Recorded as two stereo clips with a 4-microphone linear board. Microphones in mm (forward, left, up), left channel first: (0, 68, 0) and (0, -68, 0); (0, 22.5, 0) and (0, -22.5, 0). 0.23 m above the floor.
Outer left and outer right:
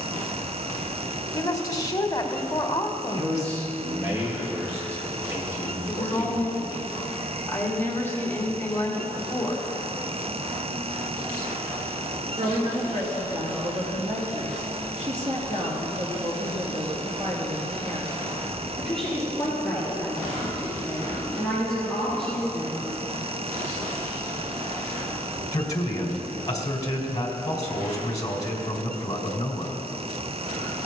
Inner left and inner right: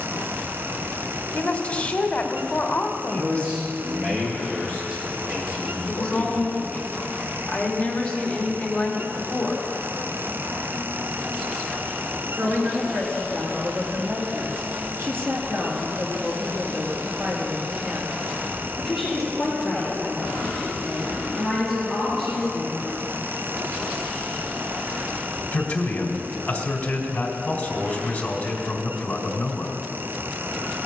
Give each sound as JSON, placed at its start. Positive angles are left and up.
{"t": 1.3, "sound": "a woman speaking", "side_deg": 30, "distance_m": 1.1}
{"t": 3.2, "sound": "a man speaking", "side_deg": -20, "distance_m": 4.5}
{"t": 5.9, "sound": "a woman speaking", "side_deg": 20, "distance_m": 2.5}
{"t": 12.4, "sound": "a woman speaking", "side_deg": -60, "distance_m": 3.5}
{"t": 18.8, "sound": "a woman speaking", "side_deg": 5, "distance_m": 4.0}
{"t": 25.5, "sound": "a man speaking", "side_deg": 30, "distance_m": 2.0}